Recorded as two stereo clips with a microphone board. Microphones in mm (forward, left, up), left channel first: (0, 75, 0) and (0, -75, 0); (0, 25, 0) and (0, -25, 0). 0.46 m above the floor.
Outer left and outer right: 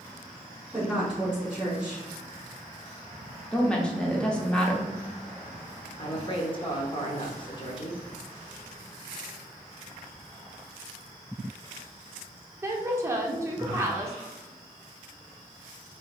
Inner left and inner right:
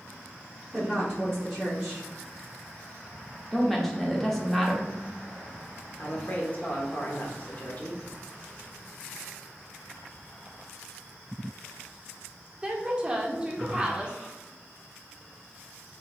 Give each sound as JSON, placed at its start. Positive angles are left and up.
{"t": 0.7, "sound": "a woman speaking", "side_deg": -5, "distance_m": 1.3}
{"t": 3.5, "sound": "a woman speaking", "side_deg": 5, "distance_m": 0.7}
{"t": 6.0, "sound": "a woman speaking", "side_deg": 35, "distance_m": 0.8}
{"t": 12.6, "sound": "a woman speaking", "side_deg": -20, "distance_m": 0.7}